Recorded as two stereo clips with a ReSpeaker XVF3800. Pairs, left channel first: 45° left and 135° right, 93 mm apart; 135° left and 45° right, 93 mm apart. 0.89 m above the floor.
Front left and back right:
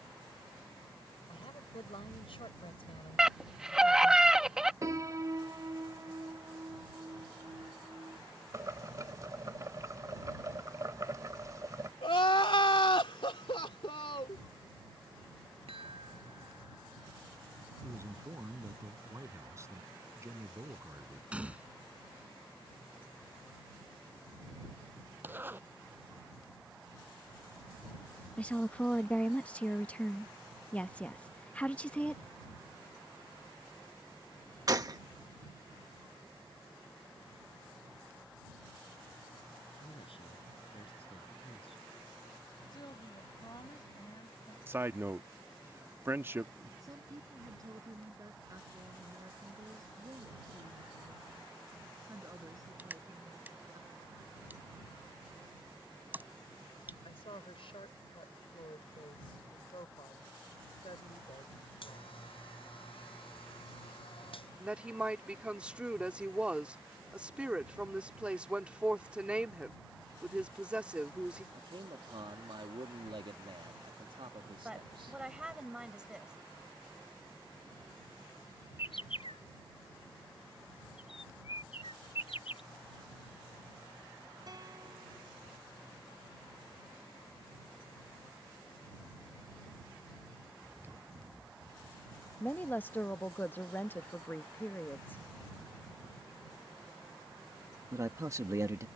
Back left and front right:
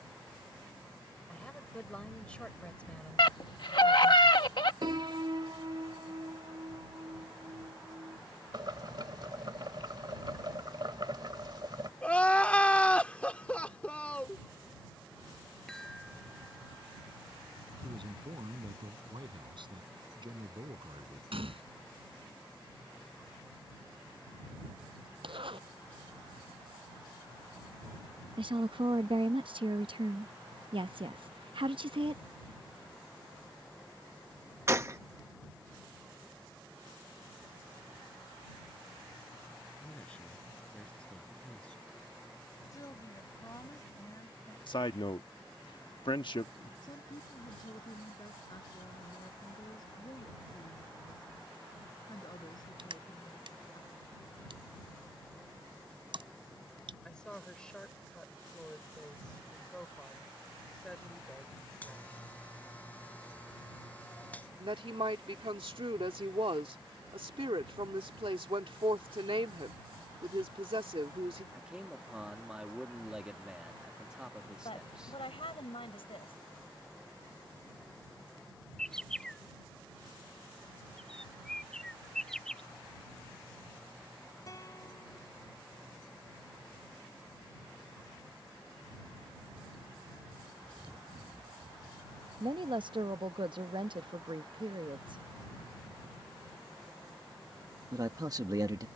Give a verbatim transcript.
I have a good line in shortbreads, Mary. He was informed at the White House that General Beauregard would. I shall look forward very much to your return. Yes, yes. How did you say it? Sylvia promised Anne that... Side note, friendship. Some people had told him that after all American days were truly innocent, and others had told him that after... I saw her sharp-cut, florid face in profile, suddenly beg for life. That he might be construed as he was, a spirit from this place went forth to name him, with his possessive whose he... I came upon my wooden-legged man at the top of his but steps. But what I have in mind is this. Many less durable goods are rented for brief periods. Could I possibly entertain?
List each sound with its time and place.
1.3 s a woman speaking: 55° left
3.2 s a scream: 145° left
4.8 s a piano: 80° right
8.5 s boiling: 80° right
12.0 s crying: 60° left
15.7 s a chime: 140° right
17.8 s a man speaking: 75° right
21.3 s a gunshot: 60° right
25.2 s a zipper: 65° right
28.4 s a woman speaking: 30° right
34.7 s a gunshot: 100° right
39.8 s a man speaking: 55° left
42.7 s a woman speaking: 85° left
44.7 s a man speaking: 160° left
46.8 s a woman speaking: 175° left
52.8 s crushing: 65° right
57.0 s a woman speaking: 55° left
61.8 s a buzzer: 60° left
64.6 s a woman speaking: 55° right
71.5 s a man speaking: 125° right
74.7 s a woman speaking: 145° left
78.8 s a bird: 50° left
84.5 s a guitar: 175° right
90.6 s chewing: 65° right
92.4 s a woman speaking: 25° right
97.9 s a man speaking: 85° right